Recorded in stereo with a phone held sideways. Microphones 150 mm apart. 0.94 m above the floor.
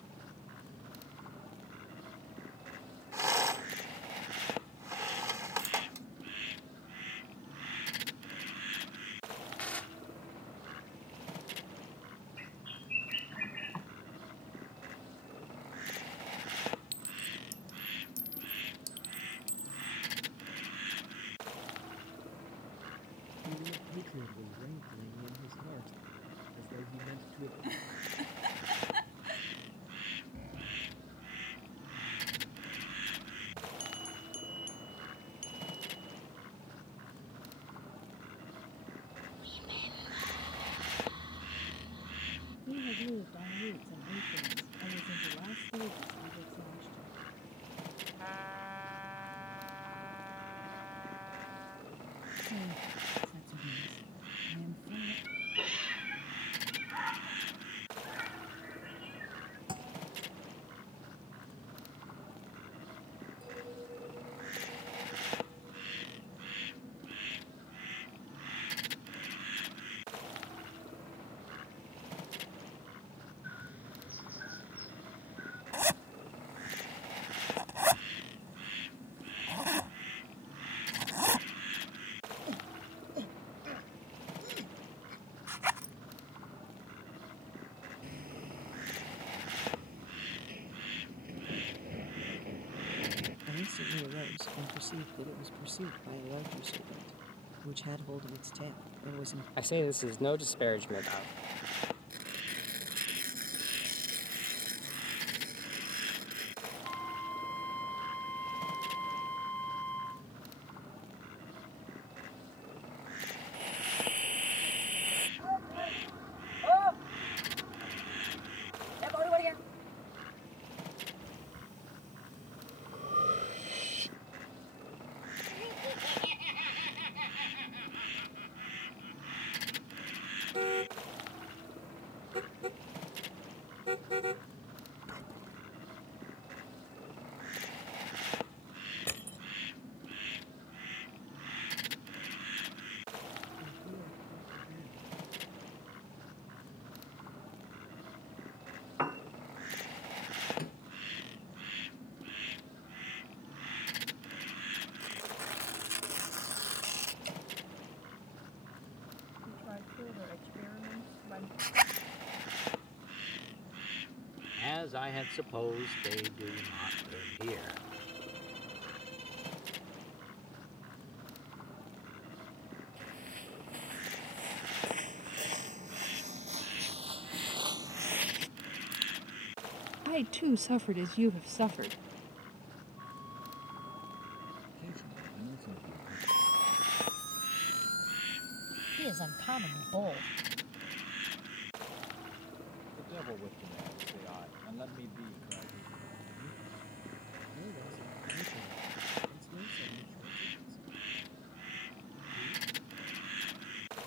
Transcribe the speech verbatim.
Hatred was rankling in his heart, as though he meant to it. He had lived on roots and acorns, and was in the last stages of exhaustion. Hmm. Instantly arose and perceived that it was pursued by a larger serpent, which had hold of its tail and was in... I say this is no disparagement of... As I had supposed, they do not live here. I too suffered as you have suffered. He is uncommonly bold. The devil with the man, say I, and let me be, cried he. No, that's a and slow so much resistance.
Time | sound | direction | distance
3.1 | a rattle | 20° right (ahead or behind) | ?
9.6 | dishes clattering | 10° left (ahead or behind) | ?
12.4 | a bird | 10° left (ahead or behind) | ?
16.9 | a clink | 75° right (ahead or behind) | ?
23.5 | a man speaking | 60° right (ahead or behind) | ?
27.6 | a giggle | 75° right (ahead or behind) | ?
30.4 | a sliding door | 85° right | ?
33.8 | a bell | 70° right (ahead or behind) | ?
39.1 | whispering | 30° right (ahead or behind) | ?
42.7 | a woman speaking | 40° left (ahead or behind) | ?
48.2 | a trumpet | 10° right (ahead or behind) | ?
52.4 | a woman speaking | 75° right (ahead or behind) | ?
55.2 | a cat meowing | 10° right (ahead or behind) | ?
59.7 | a thud | 35° right (ahead or behind) | ?
63.4 | a clink | 30° right (ahead or behind) | ?
73.4 | a bird | 10° right (ahead or behind) | ?
75.7 | a zipper | 15° right (ahead or behind) | ?
82.5 | a shout | 70° right (ahead or behind) | ?
85.5 | a zipper | 15° right (ahead or behind) | ?
88.0 | hammering | 80° right | ?
93.5 | a man speaking | 40° right (ahead or behind) | ?
99.6 | a man speaking | 35° left (ahead or behind) | ?
102.1 | tearing paper | 75° right (ahead or behind) | ?
106.8 | a flute | 10° left (ahead or behind) | ?
113.5 | a hiss | 60° right (ahead or behind) | ?
115.4 | a shout | 20° right (ahead or behind) | ?
121.2 | breathing | 55° right (ahead or behind) | ?
125.5 | laughter | 80° right | ?
130.5 | a car horn | 40° right (ahead or behind) | ?
135.1 | whispering | 20° right (ahead or behind) | ?
139.1 | crushing | 15° left (ahead or behind) | ?
143.6 | a man speaking | 85° right | ?
149.0 | a piano | 20° right (ahead or behind) | ?
150.6 | a microwave | 75° left (ahead or behind) | ?
155.0 | tearing paper | 15° right (ahead or behind) | ?
157.2 | dripping | 85° right | ?
159.5 | a woman speaking | 10° right (ahead or behind) | ?
161.6 | a zipper | 70° right (ahead or behind) | ?
164.6 | a man speaking | 5° left (ahead or behind) | ?
167.9 | a violin | 45° right (ahead or behind) | ?
173.0 | footsteps | 65° right (ahead or behind) | ?
178.6 | a pop | 35° right (ahead or behind) | ?
180.1 | a woman speaking | 50° right (ahead or behind) | ?
183.0 | a flute | 15° right (ahead or behind) | ?
184.7 | a man speaking | 85° right | ?
186.3 | a siren | 80° right | ?
189.0 | a woman speaking | 40° right (ahead or behind) | ?
192.9 | a man speaking | 10° right (ahead or behind) | ?
195.5 | a buzzer | 80° right | ?
197.5 | a man speaking | 70° right (ahead or behind) | ?